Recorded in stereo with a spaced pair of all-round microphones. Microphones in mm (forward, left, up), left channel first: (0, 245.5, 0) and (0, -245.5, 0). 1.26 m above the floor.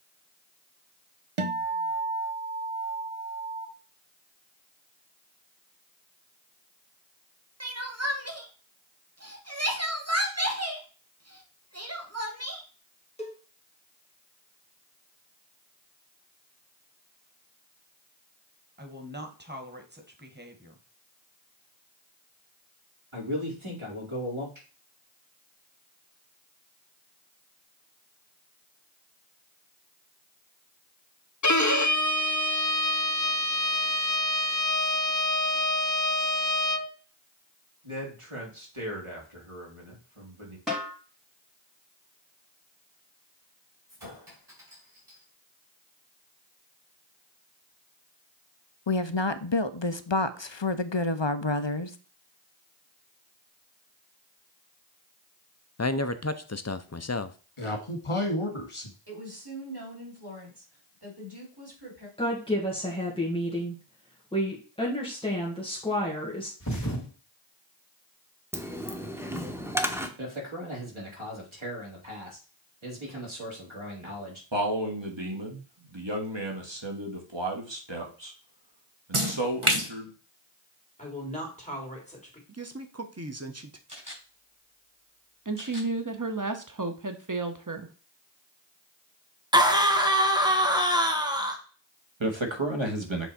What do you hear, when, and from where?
1.4 s a guitar: 75° right (ahead or behind), 0.8 m
7.6 s crying: 30° right (ahead or behind), 1.4 m
13.2 s a cowbell: 15° left (ahead or behind), 1.2 m
18.8 s a woman speaking: 20° right (ahead or behind), 1.4 m
23.1 s a man speaking: 75° right (ahead or behind), 4.5 m
24.6 s a finger snap: 70° right (ahead or behind), 4 m
31.4 s a violin: 40° left (ahead or behind), 0.5 m
37.8 s a man speaking: 80° right, 3 m
40.7 s a snare drum: centre (ahead or behind), 2.5 m
43.9 s a clink: 50° right (ahead or behind), 4 m
48.9 s a woman speaking: 60° left (ahead or behind), 0.6 m
55.8 s a man speaking: 35° left (ahead or behind), 0.5 m
57.6 s a man speaking: 85° left, 1.8 m
59.1 s a woman speaking: 50° right (ahead or behind), 3 m
62.2 s a woman speaking: 10° left (ahead or behind), 1.5 m
66.6 s a thud: 35° left (ahead or behind), 2 m
68.5 s a dropped coin: 5° right (ahead or behind), 0.8 m
70.2 s a man speaking: 75° right (ahead or behind), 3.5 m
74.5 s a man speaking: 60° right (ahead or behind), 1.7 m
79.1 s a splash: 80° right, 1.3 m
81.0 s a woman speaking: 15° left (ahead or behind), 2.5 m
82.5 s a man speaking: 30° right (ahead or behind), 0.9 m
83.9 s a camera shutter: 55° right (ahead or behind), 4.5 m
85.5 s a woman speaking: 40° right (ahead or behind), 0.8 m
89.5 s a scream: 10° right (ahead or behind), 1.4 m
92.2 s a man speaking: 65° right (ahead or behind), 1.4 m